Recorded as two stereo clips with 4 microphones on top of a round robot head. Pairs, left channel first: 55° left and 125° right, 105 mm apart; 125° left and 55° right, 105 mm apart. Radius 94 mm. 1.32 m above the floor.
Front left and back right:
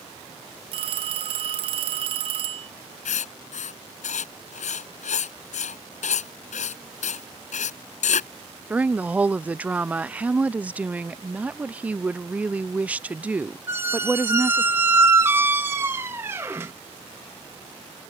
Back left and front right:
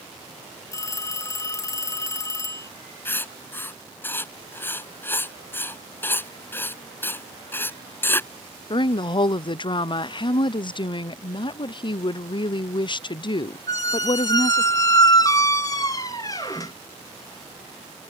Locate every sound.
0.7 s a phone ringing: 170° right
3.0 s writing: 55° left
8.7 s a woman speaking: 155° left
13.7 s a squeak: 170° left